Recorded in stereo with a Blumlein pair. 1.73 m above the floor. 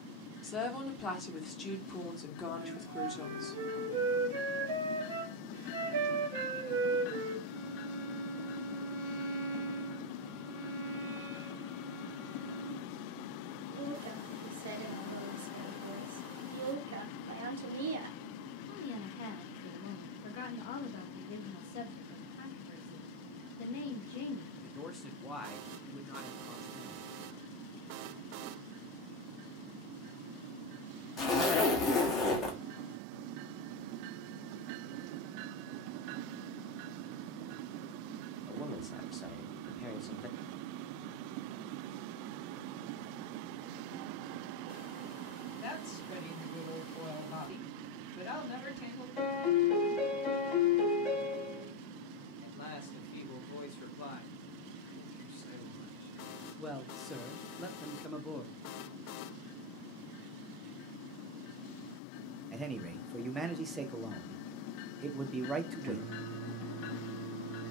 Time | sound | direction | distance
0.4 | a woman speaking | 20° left | 0.8 m
2.6 | a flute | 65° right | 1.1 m
7.5 | a violin | 35° left | 1.1 m
13.7 | a woman speaking | 60° right | 0.8 m
18.7 | a woman speaking | 50° left | 0.6 m
24.6 | a man speaking | 20° left | 0.6 m
31.2 | a zipper | 25° left | 0.7 m
38.5 | a man speaking | 20° left | 0.7 m
45.6 | a woman speaking | 35° left | 1.1 m
49.2 | a piano | 25° left | 1.2 m
52.4 | a man speaking | 55° left | 0.8 m
56.6 | a man speaking | 5° left | 0.6 m
62.5 | a man speaking | 10° right | 0.5 m
65.8 | singing | 40° right | 0.5 m